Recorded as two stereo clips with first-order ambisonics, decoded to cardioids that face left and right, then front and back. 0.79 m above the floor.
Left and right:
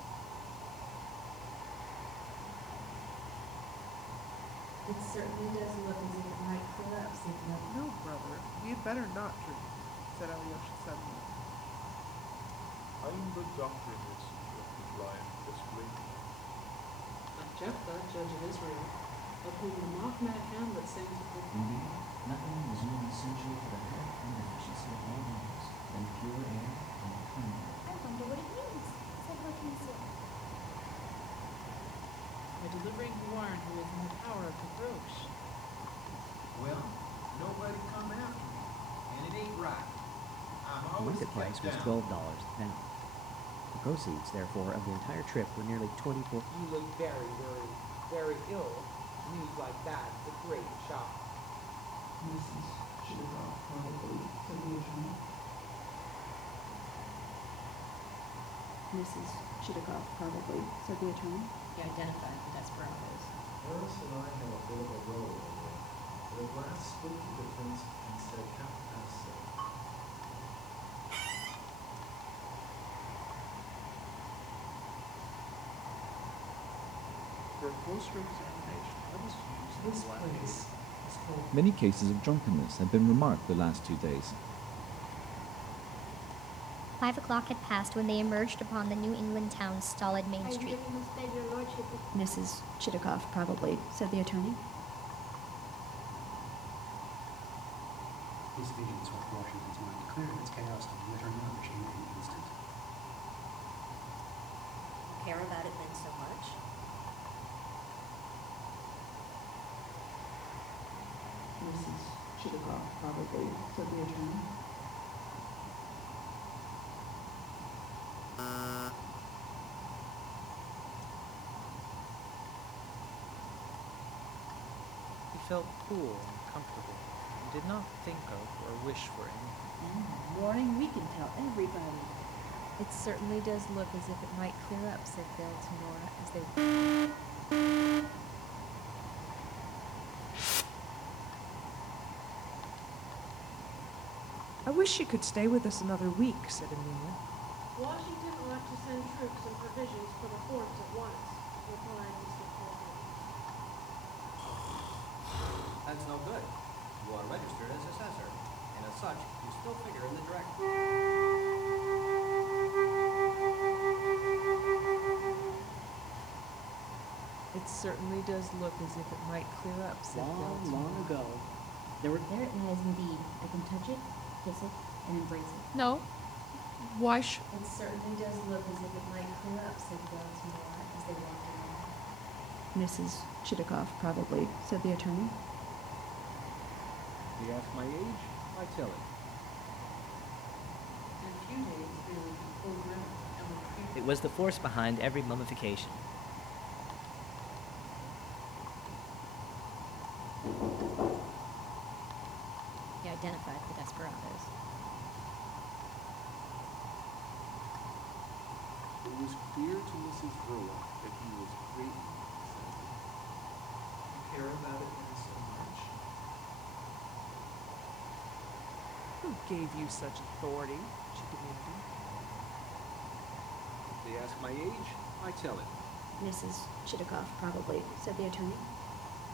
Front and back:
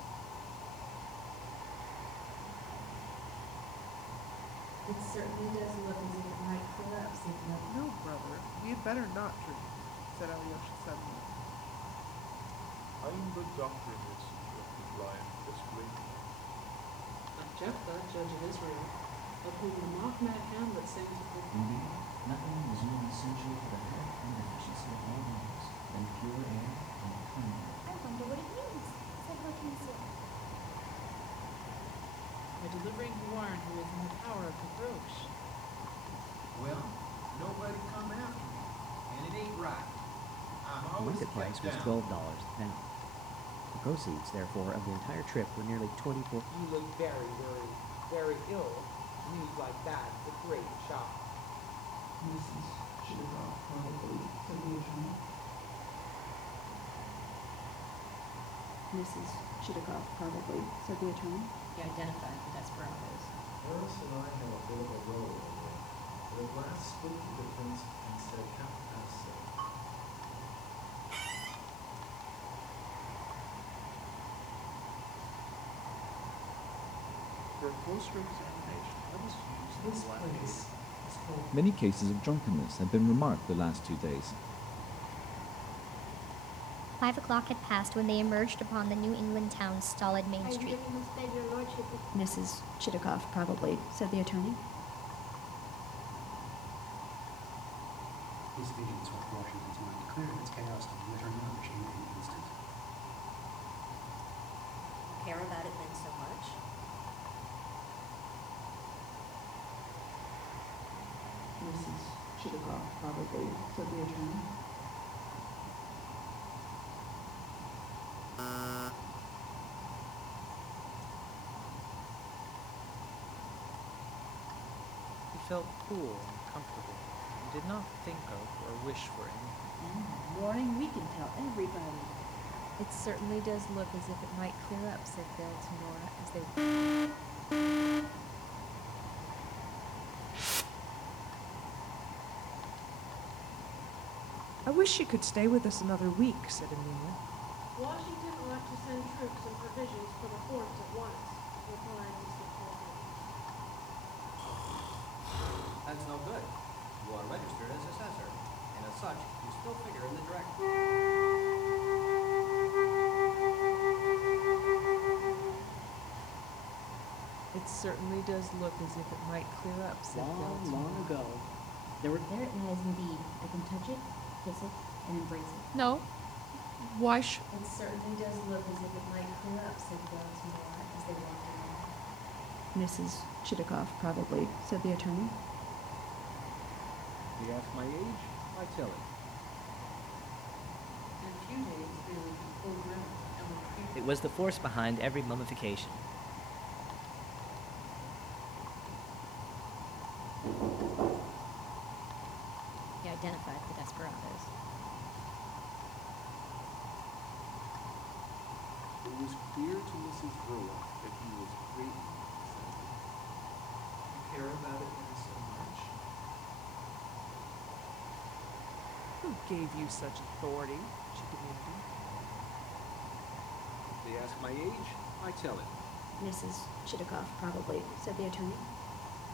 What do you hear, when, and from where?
4.9 s a woman speaking: 140° right, 7.5 m; by 7.6 s 135° right, 6.5 m
7.7 s a woman speaking: 15° left, 1.3 m
13.0 s a man speaking: 140° left, 3 m
17.4 s a woman speaking: 175° left, 3 m
21.5 s a man speaking: 175° right, 4 m
27.9 s a woman speaking: 135° left, 4.5 m
32.6 s a woman speaking: 55° left, 2.5 m
36.5 s a man speaking: 110° left, 5.5 m
41.0 s a man speaking: 140° right, 0.6 m
46.5 s a woman speaking: 15° right, 2.5 m
52.2 s a woman speaking: 20° left, 9 m
58.9 s a woman speaking: 50° left, 1.9 m
61.8 s a woman speaking: 90° left, 5 m
63.6 s a man speaking: straight ahead, 8.5 m
69.6 s a bell: 165° right, 5.5 m
71.1 s a squeak: 115° right, 1.9 m
77.6 s a man speaking: 175° left, 2 m
79.8 s a woman speaking: 60° right, 8.5 m
81.5 s a man speaking: 75° right, 0.5 m
87.0 s a woman speaking: 160° right, 0.7 m
90.4 s a woman speaking: 20° left, 2.5 m
92.1 s a woman speaking: 40° right, 1.3 m
98.6 s a man speaking: 135° right, 5.5 m
105.1 s a woman speaking: 90° right, 3.5 m
111.6 s a woman speaking: 95° left, 3 m
118.4 s a buzzer: 95° left, 1.0 m
125.3 s a man speaking: 110° right, 0.7 m
129.8 s a woman speaking: 95° right, 1.3 m
132.8 s a woman speaking: 130° right, 0.7 m
136.6 s an alarm: 80° right, 1.0 m
140.3 s a whoosh: 100° left, 0.8 m
144.7 s a woman speaking: 160° right, 0.9 m
147.8 s a woman speaking: 50° right, 3 m
154.4 s snoring: 35° left, 10 m
155.8 s a man speaking: 115° right, 5 m
160.6 s a flute: 35° right, 1.8 m
167.5 s a woman speaking: 150° right, 1.0 m
170.1 s a man speaking: 50° right, 1.9 m
172.3 s a woman speaking: 85° right, 1.7 m
175.7 s a woman speaking: 155° left, 0.5 m
177.5 s a woman speaking: 35° right, 10 m
182.8 s a woman speaking: 130° right, 1.0 m
187.4 s a man speaking: 140° right, 1.1 m
191.2 s a woman speaking: 55° left, 4.5 m
193.9 s a man speaking: 95° left, 0.7 m
200.4 s knocking: 145° left, 1.0 m
203.0 s a woman speaking: 35° right, 0.9 m
209.0 s a man speaking: 50° right, 2 m
214.1 s a woman speaking: 95° left, 8.5 m
219.2 s a woman speaking: 150° right, 0.6 m
224.0 s a man speaking: 30° right, 1.9 m
226.2 s a woman speaking: 60° right, 2 m